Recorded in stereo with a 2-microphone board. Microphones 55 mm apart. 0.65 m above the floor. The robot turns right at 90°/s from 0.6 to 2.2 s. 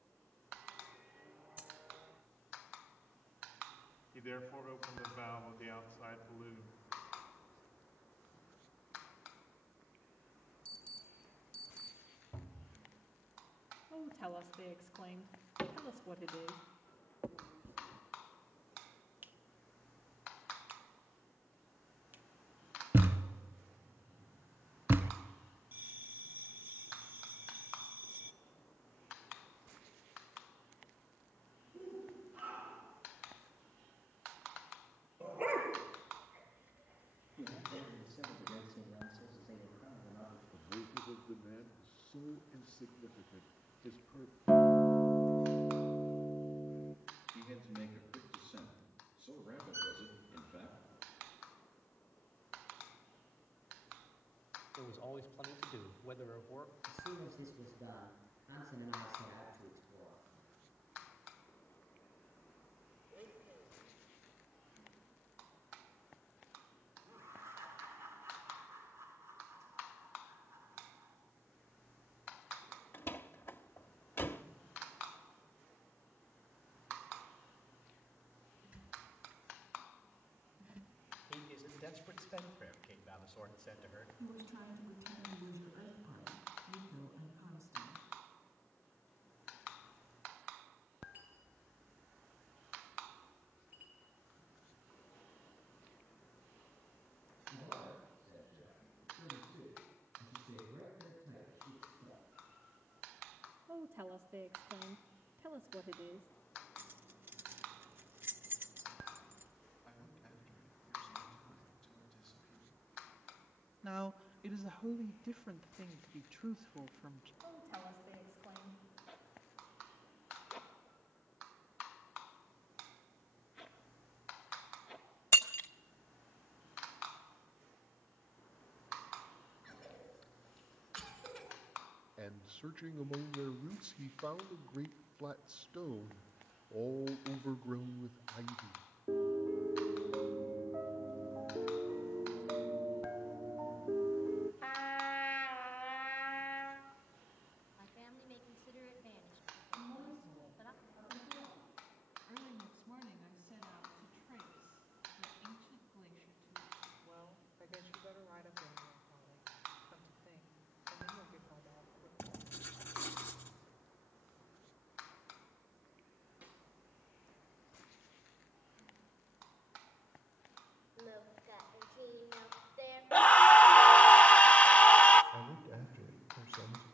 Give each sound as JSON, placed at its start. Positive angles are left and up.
{"t": 1.6, "sound": "a dropped coin", "side_deg": -25, "distance_m": 1.0}
{"t": 4.1, "sound": "a man speaking", "side_deg": 40, "distance_m": 1.8}
{"t": 10.7, "sound": "an alarm", "side_deg": 20, "distance_m": 4.0}
{"t": 12.3, "sound": "a cupboard door", "side_deg": 70, "distance_m": 1.2}
{"t": 13.9, "sound": "a woman speaking", "side_deg": 10, "distance_m": 1.7}
{"t": 15.6, "sound": "a cupboard door", "side_deg": 20, "distance_m": 0.7}
{"t": 17.2, "sound": "a finger snap", "side_deg": -40, "distance_m": 0.6}
{"t": 22.9, "sound": "a thud", "side_deg": -50, "distance_m": 0.9}
{"t": 25.7, "sound": "a bell", "side_deg": -45, "distance_m": 1.0}
{"t": 31.7, "sound": "a shout", "side_deg": -30, "distance_m": 7.5}
{"t": 35.2, "sound": "a dog barking", "side_deg": -30, "distance_m": 6.0}
{"t": 37.4, "sound": "a man speaking", "side_deg": -15, "distance_m": 8.0}
{"t": 40.5, "sound": "a man speaking", "side_deg": 25, "distance_m": 1.1}
{"t": 44.5, "sound": "a guitar", "side_deg": 15, "distance_m": 0.6}
{"t": 47.3, "sound": "a man speaking", "side_deg": -15, "distance_m": 10.0}
{"t": 49.7, "sound": "a violin", "side_deg": -65, "distance_m": 2.5}
{"t": 54.8, "sound": "a man speaking", "side_deg": 50, "distance_m": 1.4}
{"t": 56.9, "sound": "a man speaking", "side_deg": -85, "distance_m": 9.0}
{"t": 63.1, "sound": "a blender", "side_deg": -30, "distance_m": 3.5}
{"t": 67.0, "sound": "laughter", "side_deg": -55, "distance_m": 7.0}
{"t": 72.9, "sound": "a door slam", "side_deg": 50, "distance_m": 1.0}
{"t": 78.6, "sound": "a squeak", "side_deg": -25, "distance_m": 1.9}
{"t": 81.3, "sound": "a man speaking", "side_deg": 15, "distance_m": 3.5}
{"t": 84.2, "sound": "a woman speaking", "side_deg": -75, "distance_m": 6.0}
{"t": 91.1, "sound": "a clink", "side_deg": -25, "distance_m": 7.5}
{"t": 97.5, "sound": "a man speaking", "side_deg": -75, "distance_m": 9.0}
{"t": 103.7, "sound": "a woman speaking", "side_deg": -50, "distance_m": 0.9}
{"t": 106.8, "sound": "keys jangling", "side_deg": -45, "distance_m": 0.6}
{"t": 109.8, "sound": "a man speaking", "side_deg": 5, "distance_m": 5.0}
{"t": 113.8, "sound": "a woman speaking", "side_deg": -10, "distance_m": 0.6}
{"t": 117.4, "sound": "a woman speaking", "side_deg": -55, "distance_m": 3.0}
{"t": 119.1, "sound": "a zipper", "side_deg": -5, "distance_m": 2.5}
{"t": 125.3, "sound": "breaking glass", "side_deg": 55, "distance_m": 0.7}
{"t": 129.6, "sound": "a cough", "side_deg": 5, "distance_m": 6.5}
{"t": 132.2, "sound": "a man speaking", "side_deg": -20, "distance_m": 0.6}
{"t": 139.1, "sound": "a piano", "side_deg": -55, "distance_m": 0.7}
{"t": 144.6, "sound": "a trumpet", "side_deg": 35, "distance_m": 2.0}
{"t": 147.8, "sound": "a woman speaking", "side_deg": 35, "distance_m": 2.0}
{"t": 149.7, "sound": "a woman speaking", "side_deg": -75, "distance_m": 10.0}
{"t": 152.3, "sound": "a woman speaking", "side_deg": -25, "distance_m": 5.0}
{"t": 157.0, "sound": "a woman speaking", "side_deg": -40, "distance_m": 2.0}
{"t": 162.2, "sound": "writing", "side_deg": 50, "distance_m": 1.5}
{"t": 166.4, "sound": "a snare drum", "side_deg": -30, "distance_m": 3.5}
{"t": 171.0, "sound": "singing", "side_deg": -65, "distance_m": 2.5}
{"t": 173.1, "sound": "a scream", "side_deg": 30, "distance_m": 0.7}
{"t": 175.3, "sound": "a man speaking", "side_deg": -60, "distance_m": 3.0}